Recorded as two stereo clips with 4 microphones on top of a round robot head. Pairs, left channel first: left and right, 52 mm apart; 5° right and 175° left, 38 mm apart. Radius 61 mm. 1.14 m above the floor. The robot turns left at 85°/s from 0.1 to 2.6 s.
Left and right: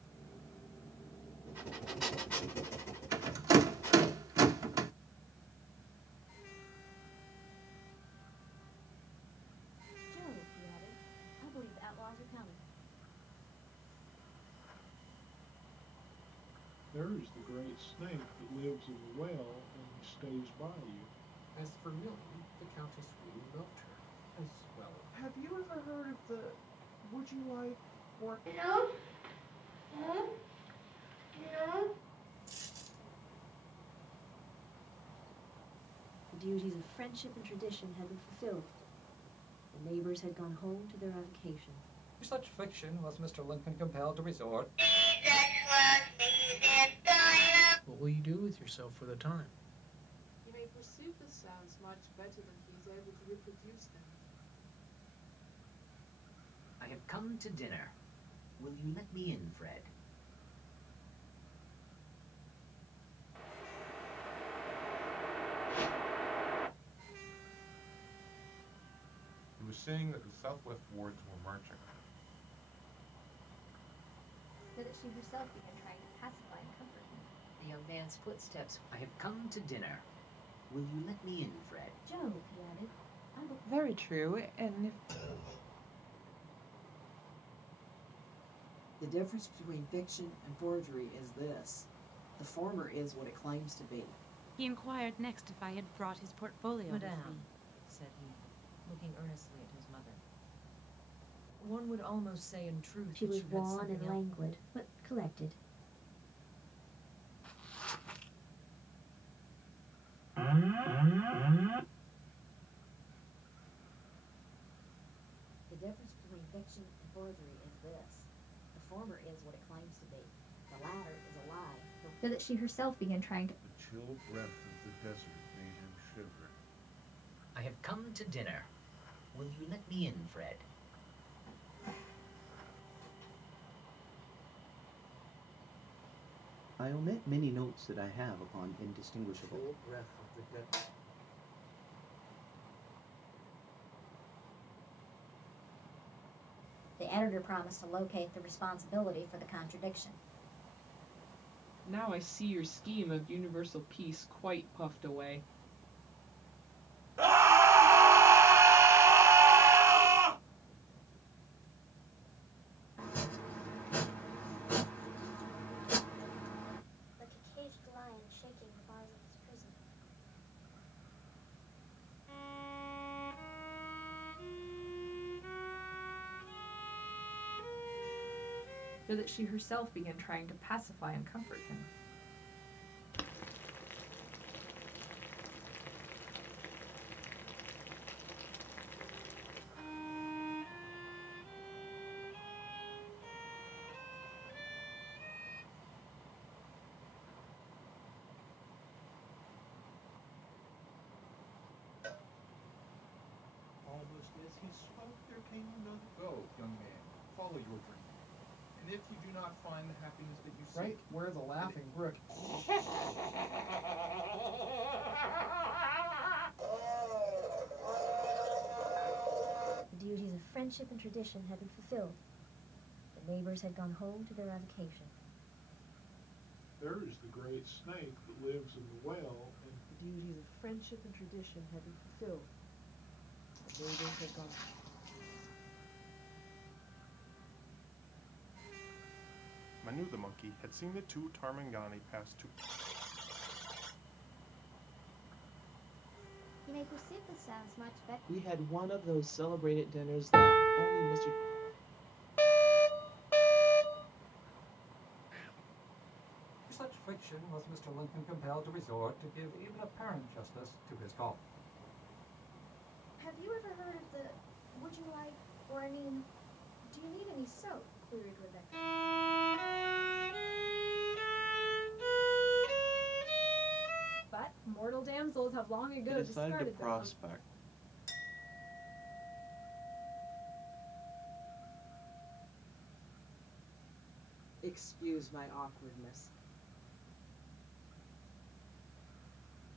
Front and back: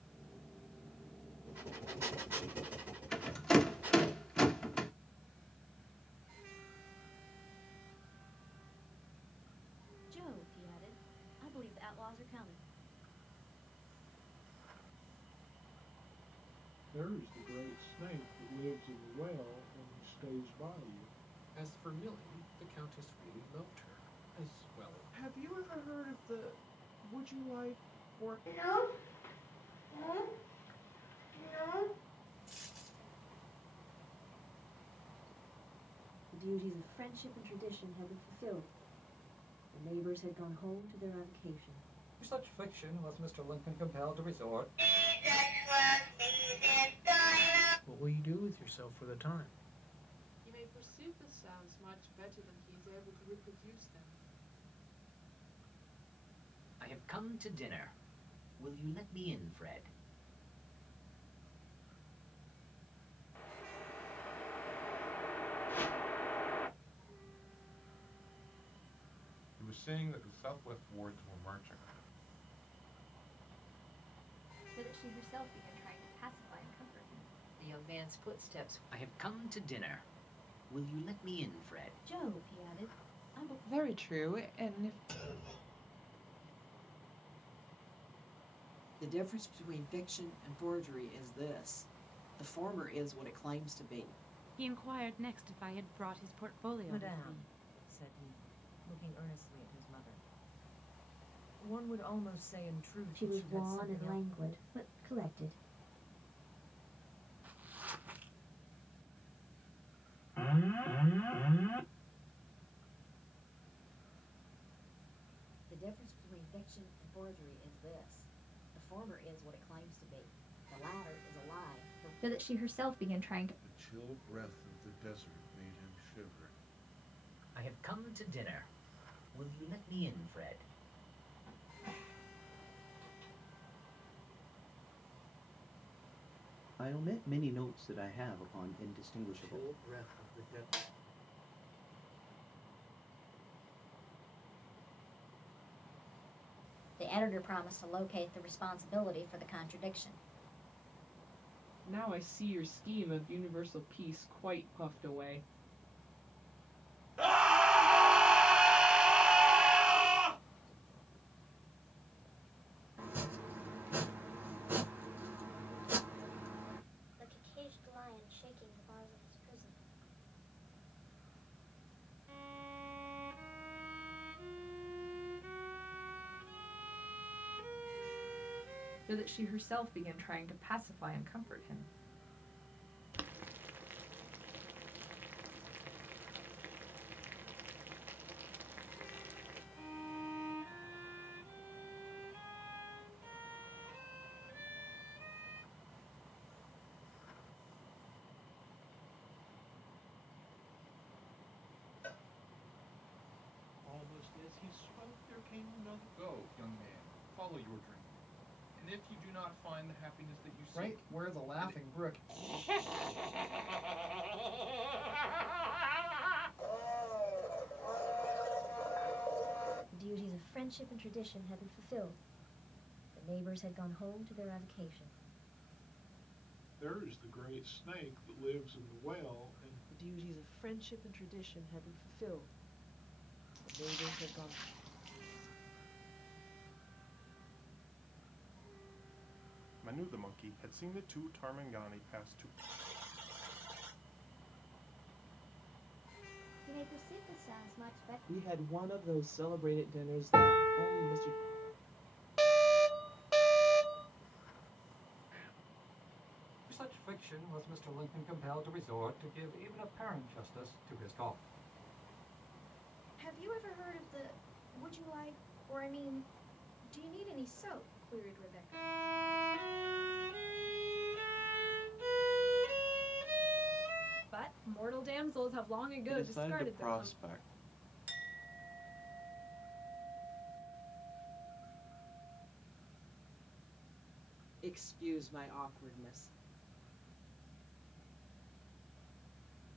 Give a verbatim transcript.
Joe, he added, I believe the outlaws are coming. There's the great snake that lives in the well and stays by you. As for Millie, the Countess really loved her, as well. Have you ever heard of the Would You Like or... No. No. No. The duties of friendship and tradition had been fulfilled. The neighbors had gone home to their avocation. To such fiction was Mister Lincoln compelled to resort. What will you do with yourself for the time? He may perceive the sounds much better than he is able to reproduce them. I have come to dinner. Will you let me in, Fred? He was seeing that the southwest wards were marching. So that she herself began trying to pacify and comfort him. The young man's footsteps. I have come to dinner. Will you let me in, Fred? Joe, he added. I will... Very true, and if... The difference between fiction and forgery is this. The former is what it claims to be. He inquired next if I had brought his portfolio with me, said he, looking earnestly at his mother. One would almost say in truth she was wan and languid, but collected. The difference between fiction and forgery is this. The former is what it claims to be. The latter is a lie. So that she herself began trying to... The chill breath of the desert made him shiver. I have come to dinner. Will you let me in, Fred? I omit many notes that I have upon indistinguishable. The chill breath of the desert. The editor promised to locate the responsibility for the contradiction. Now I see your scheme of universal peace quite puffed away. Like a caged lion shaking the bars of its prison. So that she herself began trying to pacify and comfort him. Almost as he spoke, there came another. Go, young man, follow your dream. And if you do not find the happiness that you seek... Right where the laughing brook... The duties of friendship and tradition had been fulfilled. The neighbors had gone home to their avocation. There's the great snake that lives in the well, and... The duties of friendship and tradition had been fulfilled. The neighbors had gone... Manu the monkey had seen the two Tarmangani pass to... You may perceive the sounds much better. We had one of those celebrated dinners that only Mister To such fiction was Mister Lincoln compelled to resort to give even apparent justice to his calling. Have you ever heard of the Would You Like, or I mean, do you need any soap? Queried Rebecca. But mortal damsels have long ago he discarded the prospect. Excuse my awkwardness.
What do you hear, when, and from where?
1.4 s breathing: 135° right, 2.5 m; by 4.1 s 130° left, 2.5 m
3.1 s a rattle: 80° right, 0.6 m
10.1 s a woman speaking: 90° left, 1.8 m
16.9 s a man speaking: 175° right, 1.0 m
21.5 s a man speaking: 80° left, 2 m
25.1 s a woman speaking: 105° left, 1.4 m
28.5 s a child speaking: 20° right, 0.8 m
32.5 s a dropped coin: 100° right, 1.0 m
36.3 s a woman speaking: 175° right, 1.6 m
42.2 s a man speaking: 160° right, 1.5 m
44.8 s singing: 155° right, 0.9 m
47.9 s a man speaking: straight ahead, 0.9 m
50.5 s a woman speaking: 120° left, 2.5 m
56.8 s a man speaking: 115° left, 2 m
63.4 s a whoosh: 10° left, 0.8 m
65.7 s a whoosh: 30° left, 0.7 m
69.6 s a man speaking: 50° right, 1.1 m
74.8 s a woman speaking: 120° left, 2.0 m
77.6 s a woman speaking: 130° left, 2.5 m
78.9 s a man speaking: 65° left, 1.2 m
82.1 s a woman speaking: 50° left, 1.4 m
83.7 s a woman speaking: 105° right, 0.8 m
85.1 s a clunk: 60° left, 1.7 m
89.0 s a woman speaking: 75° left, 1.5 m
94.6 s a woman speaking: 165° right, 0.6 m
96.9 s a woman speaking: 5° right, 0.9 m
103.2 s a woman speaking: 160° left, 1.3 m
107.4 s a zipper: 150° left, 0.8 m
110.4 s an alarm: 45° right, 0.9 m
115.7 s a woman speaking: 50° left, 1.2 m
122.2 s a woman speaking: 130° left, 0.9 m
123.6 s a man speaking: 110° right, 1.0 m
127.5 s a man speaking: 170° right, 1.9 m
131.5 s a cupboard door: 135° left, 2.5 m
136.8 s a man speaking: 85° right, 0.5 m
139.3 s a man speaking: 125° left, 2.5 m
140.7 s a snare drum: 100° left, 1.5 m
147.0 s a woman speaking: 45° left, 1.2 m
151.8 s a woman speaking: 165° right, 0.9 m
157.2 s a scream: 120° right, 0.6 m
163.0 s chopping: 145° left, 1.1 m
167.2 s a woman speaking: 125° left, 2.5 m
172.3 s a violin: 140° left, 0.8 m
179.1 s a woman speaking: 135° left, 1.8 m
183.1 s boiling: 140° left, 0.5 m
189.8 s a violin: 160° left, 2 m
202.0 s a cowbell: 40° right, 1.0 m
203.8 s a man speaking: 125° left, 1.4 m
206.2 s a man speaking: 115° left, 1.8 m
210.7 s a man speaking: 80° left, 2 m
212.3 s laughter: 100° left, 1.5 m
216.6 s a blender: 50° right, 1.1 m
219.9 s a woman speaking: 105° right, 0.9 m
226.8 s a man speaking: 65° left, 2 m
229.9 s a woman speaking: 70° left, 0.8 m
233.6 s a splash: 100° left, 0.6 m
239.8 s a man speaking: 145° right, 0.7 m
242.6 s a buzzer: 160° left, 1.1 m
246.7 s a woman speaking: 160° right, 0.6 m
248.3 s a woman speaking: 165° left, 1.3 m
250.3 s a piano: 160° right, 0.7 m
252.4 s an alarm: 85° left, 0.8 m
255.3 s whispering: 175° right, 0.6 m
256.7 s a man speaking: 120° left, 2.5 m
263.2 s a woman speaking: 70° left, 1.7 m
268.7 s a violin: 155° left, 1.5 m
274.3 s a woman speaking: 100° left, 1.4 m
276.1 s a man speaking: 30° left, 0.8 m
278.1 s a clink: 125° left, 1.6 m
284.6 s a woman speaking: 95° left, 1.8 m